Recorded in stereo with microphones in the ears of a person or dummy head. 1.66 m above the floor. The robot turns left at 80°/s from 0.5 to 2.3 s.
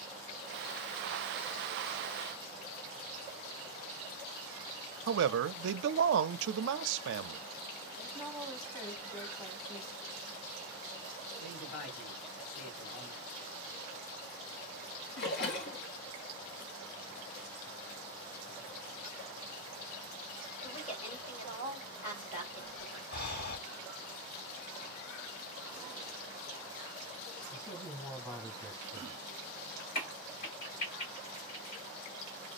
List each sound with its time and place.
5.1 s a man speaking: 70° right (ahead or behind), 0.5 m
8.0 s a woman speaking: 10° left (ahead or behind), 1.5 m
11.4 s a man speaking: 50° left (ahead or behind), 3 m
15.2 s a splash: 55° left (ahead or behind), 1.4 m
20.6 s a woman speaking: 40° left (ahead or behind), 3.5 m
23.1 s breathing: 45° left (ahead or behind), 0.9 m
27.5 s a man speaking: 20° left (ahead or behind), 2.5 m
29.9 s a crack: 40° left (ahead or behind), 2.5 m